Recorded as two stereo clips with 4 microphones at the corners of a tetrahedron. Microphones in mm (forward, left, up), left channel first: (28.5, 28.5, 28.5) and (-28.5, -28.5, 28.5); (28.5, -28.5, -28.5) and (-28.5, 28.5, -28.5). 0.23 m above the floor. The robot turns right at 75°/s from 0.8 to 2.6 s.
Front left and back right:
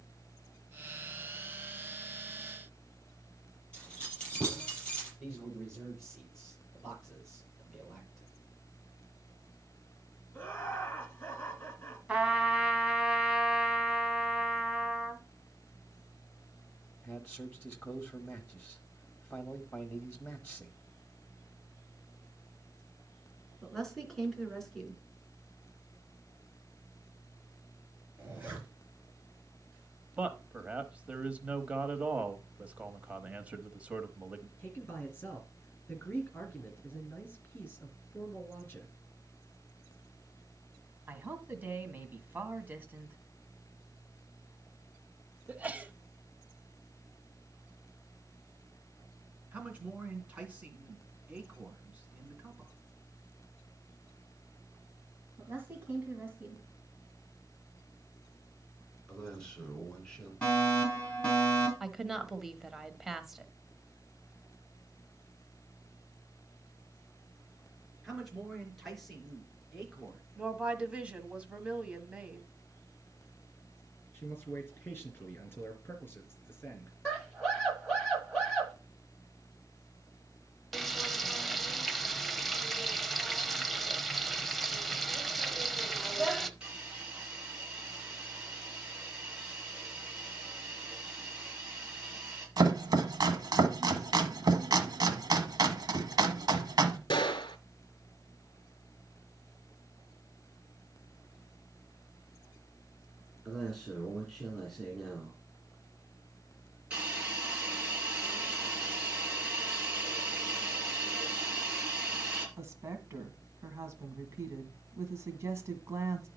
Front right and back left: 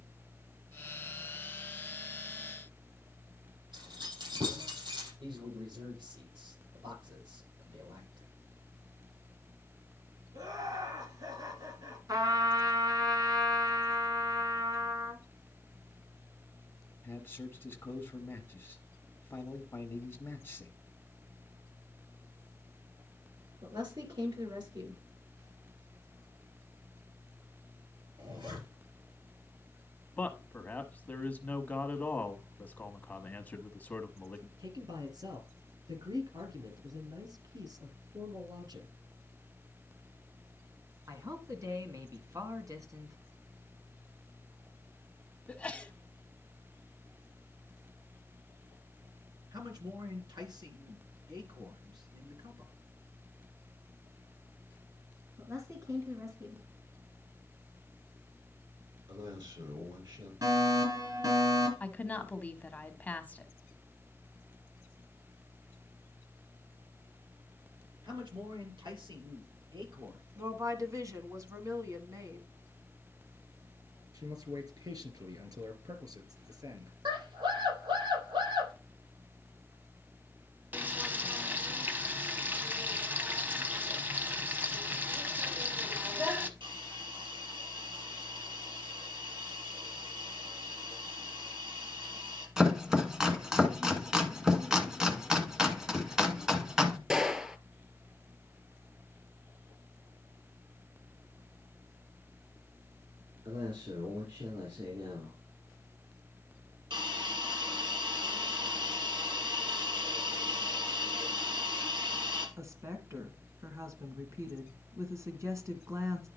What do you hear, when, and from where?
3.7 s keys jangling: 120° left, 5 m
5.2 s a man speaking: 130° left, 5.5 m
10.3 s laughter: 110° left, 2.5 m
12.1 s a trumpet: 150° left, 1.6 m
17.0 s a man speaking: 15° right, 1.2 m
23.6 s a woman speaking: 130° left, 3.5 m
28.2 s a zipper: 150° left, 4.5 m
30.2 s a man speaking: 85° right, 1.0 m
34.6 s a man speaking: 110° left, 3.5 m
41.1 s a man speaking: 165° left, 1.9 m
45.5 s a sneeze: 95° right, 1.0 m
49.5 s a man speaking: 155° left, 3 m
55.4 s a woman speaking: 165° left, 2.5 m
59.1 s a man speaking: 125° left, 3 m
60.4 s a fire alarm: 115° left, 4 m
61.8 s a woman speaking: 55° right, 1.0 m
68.0 s a man speaking: 135° left, 3.5 m
70.4 s a woman speaking: 155° left, 1.4 m
74.1 s a man speaking: 105° left, 3.5 m
77.0 s a scream: 125° left, 6 m
80.7 s frying: 130° left, 0.9 m
86.6 s a hiss: 145° left, 5 m
92.6 s chopping: 145° right, 1.4 m
97.1 s a gunshot: 55° left, 0.5 m
103.5 s a man speaking: 130° left, 3 m
106.9 s a hiss: 150° left, 3.5 m
112.6 s a woman speaking: straight behind, 1.8 m